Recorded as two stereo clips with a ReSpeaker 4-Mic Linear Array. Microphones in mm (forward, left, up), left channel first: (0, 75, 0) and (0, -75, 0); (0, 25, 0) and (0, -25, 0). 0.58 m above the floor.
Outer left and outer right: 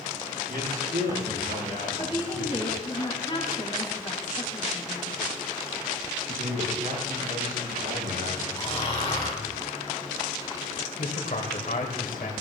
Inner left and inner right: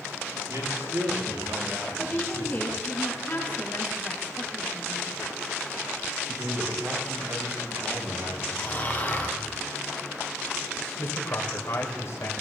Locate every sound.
0.5 s a man speaking: 70° right (ahead or behind), 8 m
2.0 s a woman speaking: 35° left (ahead or behind), 4.5 m
6.3 s a man speaking: 70° right (ahead or behind), 5 m
8.6 s snoring: 40° left (ahead or behind), 4 m
11.0 s a man speaking: 70° left (ahead or behind), 3 m